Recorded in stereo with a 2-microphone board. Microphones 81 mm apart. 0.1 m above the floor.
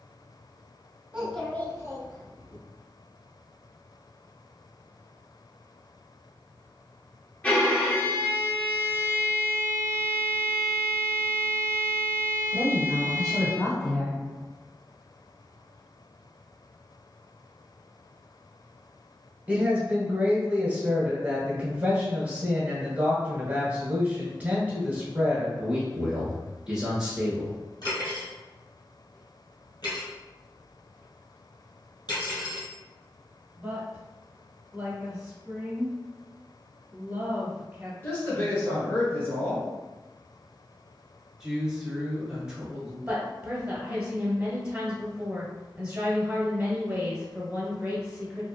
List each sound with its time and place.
1.1 s a child speaking: 15° right (ahead or behind), 0.7 m; by 2.6 s 60° left (ahead or behind), 1.5 m
7.4 s a violin: 20° left (ahead or behind), 1.3 m
12.5 s a woman speaking: 15° left (ahead or behind), 1.8 m
19.5 s a man speaking: 20° right (ahead or behind), 1.3 m
25.6 s a man speaking: 10° right (ahead or behind), 1.5 m
27.8 s cutlery clinking: 60° left (ahead or behind), 2.0 m
33.5 s a woman speaking: 15° right (ahead or behind), 1.7 m
38.0 s a woman speaking: 25° left (ahead or behind), 1.4 m
41.4 s a man speaking: 10° right (ahead or behind), 1.3 m
43.1 s a woman speaking: 20° right (ahead or behind), 1.2 m